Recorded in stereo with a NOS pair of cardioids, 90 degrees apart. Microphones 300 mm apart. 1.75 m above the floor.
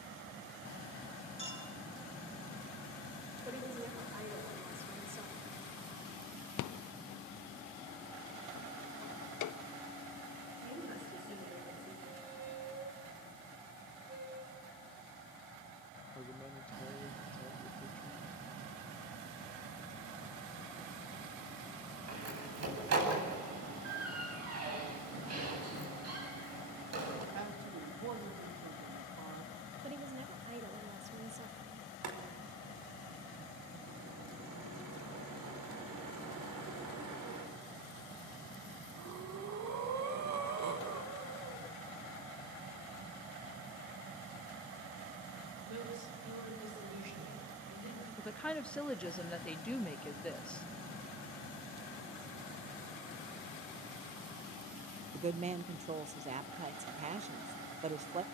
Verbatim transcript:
Allgemeine Teil, but he was never idle in last winter. The kind of syllogism that they do make is this. The good man controls his appetites and passions, but his flex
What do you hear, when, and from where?
1.4 s a clink: 20° left, 8.5 m
3.5 s a woman speaking: 5° right, 8 m
6.6 s a rattle: 70° left, 0.7 m
10.6 s a woman speaking: 45° right, 9.5 m
12.0 s a squeak: 35° right, 4 m
16.1 s a man speaking: 5° left, 0.8 m
22.1 s a door slam: 50° right, 9 m
27.3 s a man speaking: 65° right, 3 m
29.8 s a woman speaking: 20° right, 2 m
32.0 s boiling: 70° right, 5.5 m
39.0 s breathing: 60° right, 2.5 m
45.6 s a woman speaking: 65° right, 8 m
48.2 s a woman speaking: 5° left, 0.8 m
55.1 s a woman speaking: 20° right, 0.7 m